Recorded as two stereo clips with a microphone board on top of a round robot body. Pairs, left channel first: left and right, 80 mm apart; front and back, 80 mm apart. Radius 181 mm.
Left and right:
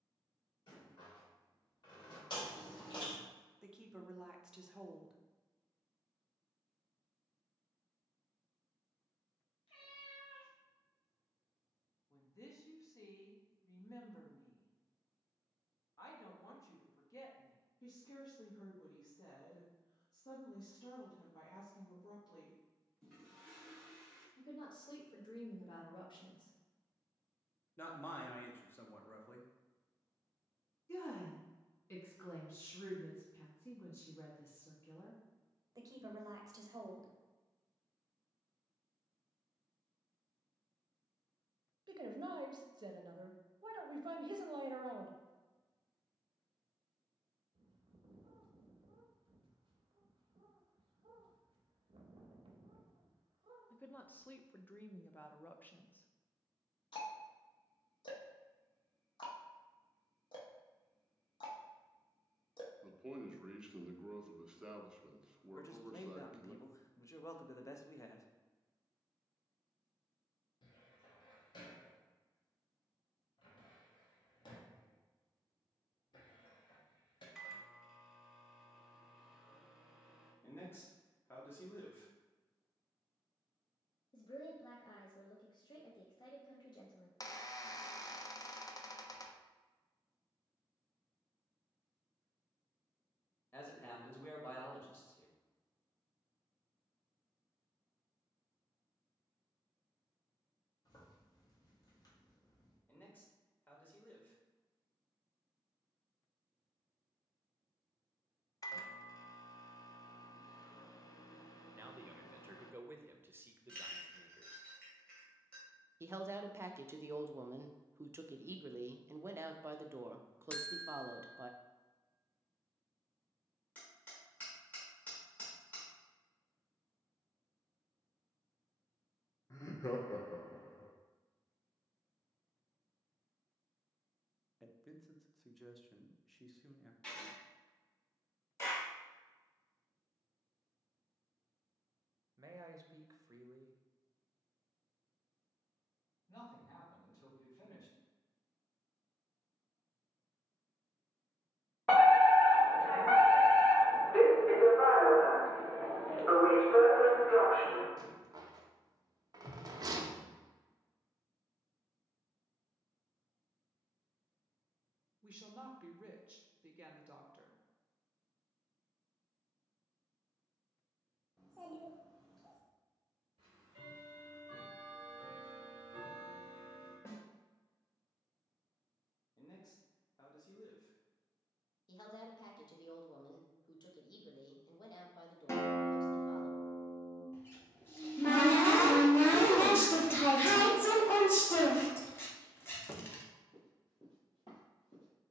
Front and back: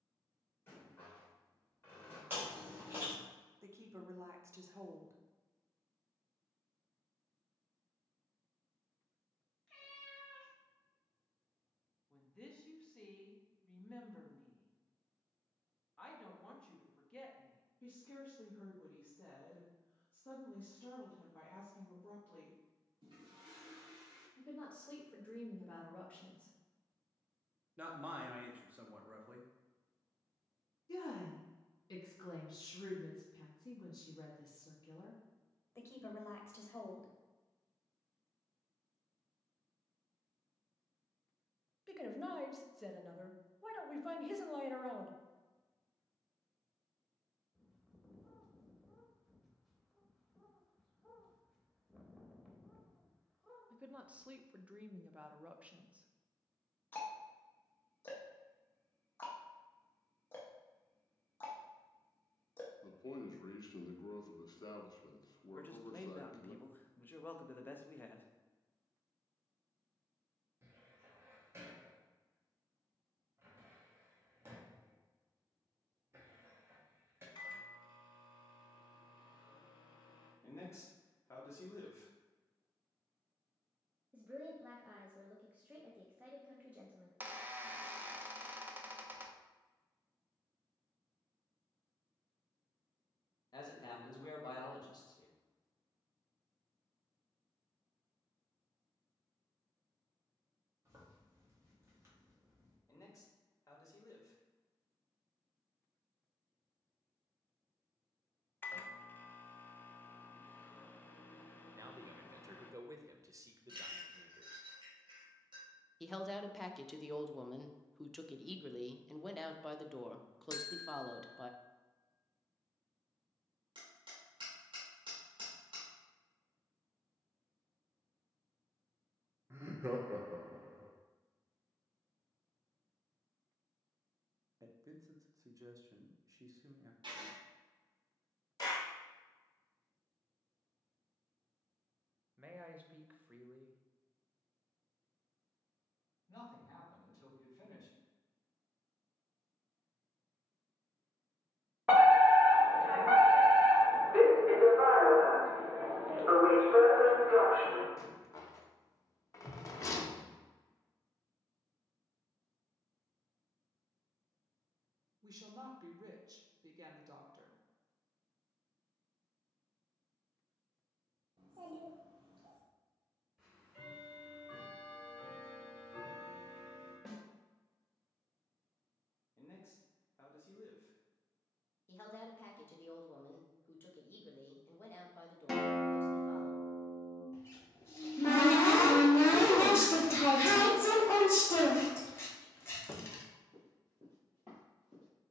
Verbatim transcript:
The keeper relaxed his hold. When this you see, remember me. I don't want you to forget me. He scarcely heard what he said, suddenly startled him by asking abruptly, I could not sleep for dreaming about eruptions. Not mine, I answered somewhat roughly. Good, exclaimed shrewd Miss Patsy when she read this circular. The keeper relaxed his hold. Speaking of knives, said another, why don't we find his'n laying around? I could not sleep for dreaming about eruptions. The point is reached in the growth of establishments where We're just plain mountain people, but you're welcome to the best we have. And next, how does he live? His brilliant black eyes were looking straight at the excited country gentleman. As it happens, we are biologists here. And next, how does he live? Now the young inventor could go with him to seek the diamond makers. He held out a packet to the old woman, who took it eagerly and went out by the door, closely followed by... At Vincent's suggestion, she soon after... May I speak freely? Nothing happened until we had finished. This is a fire alarm. Await further instructions. We shall not be rich, began the doctor. I do. And next, how does he live? He held out a packet to the old woman, who took it eagerly and went out by the door, closely followed. Letztgeteilt und Stift.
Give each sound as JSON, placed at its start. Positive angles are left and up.
{"t": 0.7, "sound": "a rattle", "azimuth_deg": 65, "distance_m": 1.7}
{"t": 2.3, "sound": "chewing", "azimuth_deg": 115, "distance_m": 2.0}
{"t": 3.6, "sound": "a woman speaking", "azimuth_deg": -165, "distance_m": 0.7}
{"t": 9.7, "sound": "a cat meowing", "azimuth_deg": 80, "distance_m": 0.7}
{"t": 12.1, "sound": "a woman speaking", "azimuth_deg": 70, "distance_m": 1.0}
{"t": 17.8, "sound": "a woman speaking", "azimuth_deg": 65, "distance_m": 0.9}
{"t": 23.0, "sound": "a toilet flushing", "azimuth_deg": 175, "distance_m": 0.8}
{"t": 24.4, "sound": "a woman speaking", "azimuth_deg": 75, "distance_m": 1.3}
{"t": 27.8, "sound": "a man speaking", "azimuth_deg": 125, "distance_m": 0.7}
{"t": 30.9, "sound": "a woman speaking", "azimuth_deg": 35, "distance_m": 1.5}
{"t": 35.8, "sound": "a woman speaking", "azimuth_deg": -55, "distance_m": 0.9}
{"t": 41.9, "sound": "a woman speaking", "azimuth_deg": -90, "distance_m": 0.7}
{"t": 47.5, "sound": "a bird", "azimuth_deg": -90, "distance_m": 0.5}
{"t": 53.7, "sound": "a woman speaking", "azimuth_deg": 125, "distance_m": 0.6}
{"t": 56.9, "sound": "ticking", "azimuth_deg": 65, "distance_m": 0.6}
{"t": 62.8, "sound": "a man speaking", "azimuth_deg": -10, "distance_m": 0.7}
{"t": 65.5, "sound": "a man speaking", "azimuth_deg": 55, "distance_m": 0.6}
{"t": 70.6, "sound": "a cupboard door", "azimuth_deg": 120, "distance_m": 0.6}
{"t": 77.3, "sound": "a microwave", "azimuth_deg": -5, "distance_m": 0.9}
{"t": 80.4, "sound": "a man speaking", "azimuth_deg": 40, "distance_m": 1.0}
{"t": 84.1, "sound": "a woman speaking", "azimuth_deg": 110, "distance_m": 0.7}
{"t": 87.2, "sound": "a squeak", "azimuth_deg": 120, "distance_m": 0.6}
{"t": 93.5, "sound": "a man speaking", "azimuth_deg": 30, "distance_m": 1.2}
{"t": 100.8, "sound": "a zipper", "azimuth_deg": 125, "distance_m": 1.3}
{"t": 102.9, "sound": "a man speaking", "azimuth_deg": 30, "distance_m": 1.2}
{"t": 108.6, "sound": "a microwave", "azimuth_deg": 60, "distance_m": 0.5}
{"t": 111.7, "sound": "a man speaking", "azimuth_deg": -145, "distance_m": 0.7}
{"t": 113.7, "sound": "a clink", "azimuth_deg": 170, "distance_m": 1.2}
{"t": 116.0, "sound": "a woman speaking", "azimuth_deg": -90, "distance_m": 0.5}
{"t": 120.5, "sound": "a buzzer", "azimuth_deg": 15, "distance_m": 0.5}
{"t": 123.8, "sound": "hammering", "azimuth_deg": 165, "distance_m": 1.0}
{"t": 129.5, "sound": "laughter", "azimuth_deg": 130, "distance_m": 0.6}
{"t": 134.6, "sound": "a man speaking", "azimuth_deg": 180, "distance_m": 0.6}
{"t": 137.0, "sound": "writing", "azimuth_deg": 170, "distance_m": 0.8}
{"t": 138.6, "sound": "a clap", "azimuth_deg": 40, "distance_m": 1.5}
{"t": 142.4, "sound": "a man speaking", "azimuth_deg": -115, "distance_m": 0.7}
{"t": 146.3, "sound": "a man speaking", "azimuth_deg": 50, "distance_m": 1.9}
{"t": 151.9, "sound": "a fire alarm", "azimuth_deg": 145, "distance_m": 1.4}
{"t": 158.0, "sound": "a rattle", "azimuth_deg": -50, "distance_m": 0.6}
{"t": 159.4, "sound": "an explosion", "azimuth_deg": 75, "distance_m": 1.3}
{"t": 165.2, "sound": "a woman speaking", "azimuth_deg": -160, "distance_m": 0.6}
{"t": 171.4, "sound": "a child speaking", "azimuth_deg": 180, "distance_m": 0.6}
{"t": 173.4, "sound": "ticking", "azimuth_deg": -90, "distance_m": 0.6}
{"t": 177.1, "sound": "a snare drum", "azimuth_deg": 90, "distance_m": 1.1}
{"t": 179.4, "sound": "a man speaking", "azimuth_deg": 55, "distance_m": 0.7}
{"t": 181.9, "sound": "a woman speaking", "azimuth_deg": 60, "distance_m": 0.9}
{"t": 185.5, "sound": "a guitar", "azimuth_deg": 90, "distance_m": 1.0}
{"t": 187.3, "sound": "a cupboard door", "azimuth_deg": 40, "distance_m": 1.1}
{"t": 193.5, "sound": "running footsteps", "azimuth_deg": -135, "distance_m": 0.8}